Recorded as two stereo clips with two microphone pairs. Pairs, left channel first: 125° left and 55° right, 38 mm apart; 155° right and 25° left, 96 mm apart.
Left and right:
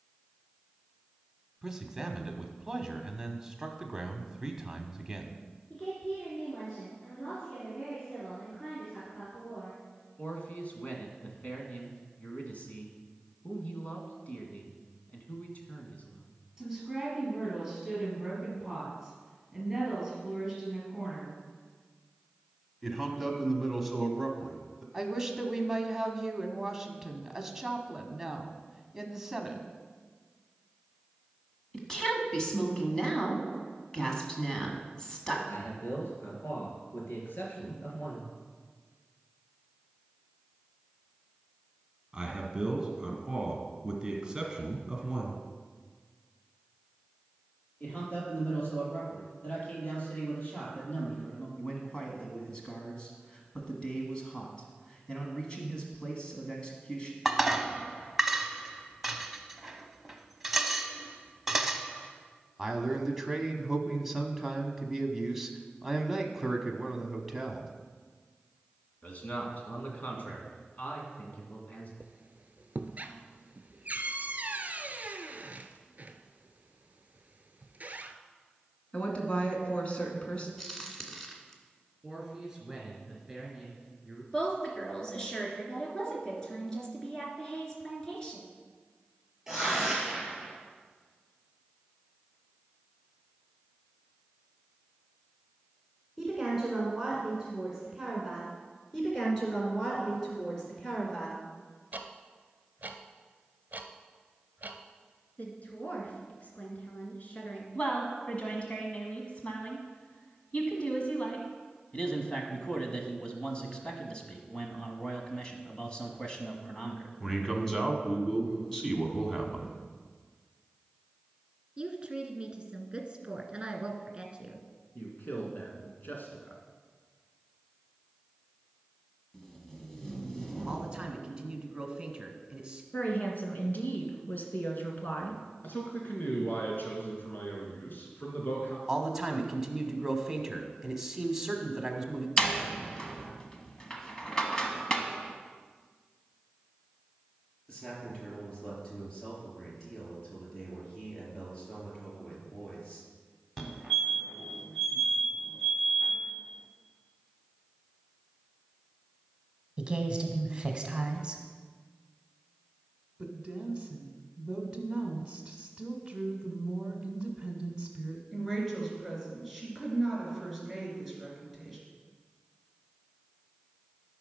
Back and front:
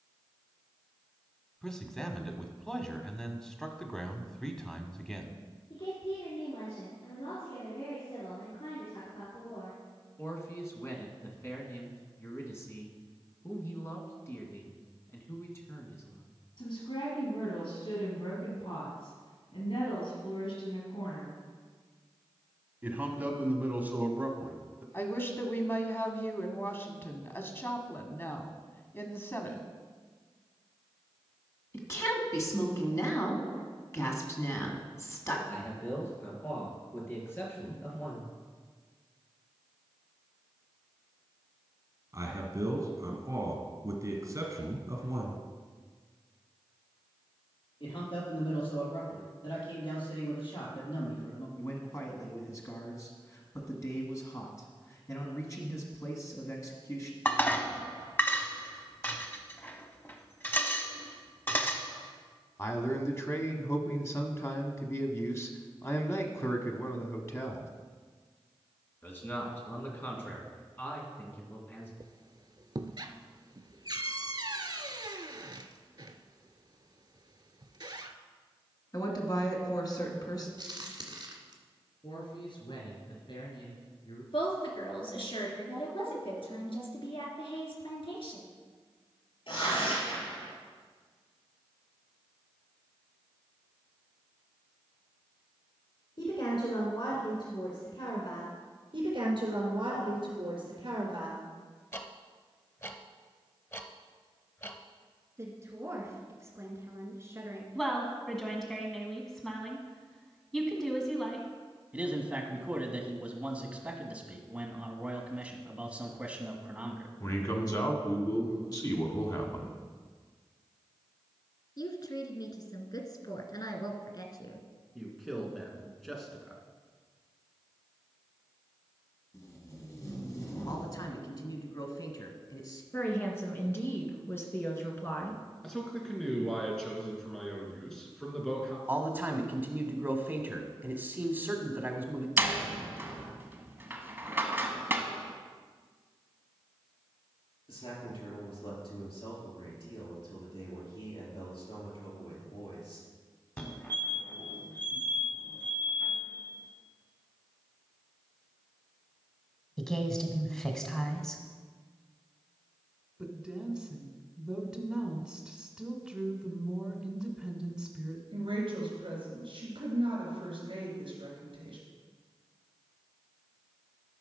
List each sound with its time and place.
1.6 s a man speaking: 80° right, 1.0 m
5.7 s a woman speaking: 165° right, 3 m
10.2 s a man speaking: 155° left, 1.8 m
16.6 s a woman speaking: 140° right, 4.5 m
22.8 s a man speaking: 25° left, 1.0 m
24.9 s a woman speaking: 120° right, 1.0 m
31.7 s a woman speaking: 175° right, 1.8 m
35.5 s a man speaking: 140° left, 3 m
42.1 s a man speaking: straight ahead, 1.8 m
47.8 s a man speaking: 175° left, 4.5 m
51.6 s a man speaking: 175° left, 1.4 m
57.2 s dishes clattering: 125° right, 0.9 m
62.6 s a man speaking: 135° right, 1.1 m
69.0 s a man speaking: 145° left, 2.5 m
72.0 s a squeak: 15° right, 0.6 m
78.9 s a woman speaking: 175° left, 2 m
80.6 s a crack: 45° left, 1.6 m
82.0 s a man speaking: 135° right, 3.5 m
84.3 s a woman speaking: 165° right, 2.5 m
89.5 s tearing paper: 135° right, 4.5 m
96.2 s a woman speaking: 135° right, 1.7 m
98.9 s a woman speaking: 50° left, 3.5 m
101.9 s ticking: 95° right, 0.9 m
105.4 s a woman speaking: 85° left, 2 m
107.8 s a woman speaking: 125° left, 1.4 m
111.9 s a man speaking: 90° left, 1.3 m
117.2 s a man speaking: 160° right, 1.7 m
121.8 s a woman speaking: 120° right, 1.9 m
125.0 s a man speaking: 120° left, 2.0 m
129.3 s tape being pulled: 170° right, 1.4 m
130.7 s a man speaking: 120° right, 1.6 m
132.9 s a woman speaking: 145° left, 1.8 m
135.6 s a man speaking: 125° left, 2.5 m
138.9 s a man speaking: straight ahead, 1.1 m
142.4 s a door slam: 75° left, 1.1 m
147.7 s a man speaking: 170° right, 4 m
153.6 s a fire alarm: 160° right, 2.0 m
159.8 s a woman speaking: 75° right, 1.1 m
163.2 s a woman speaking: 40° right, 1.2 m
168.3 s a woman speaking: 40° left, 3.5 m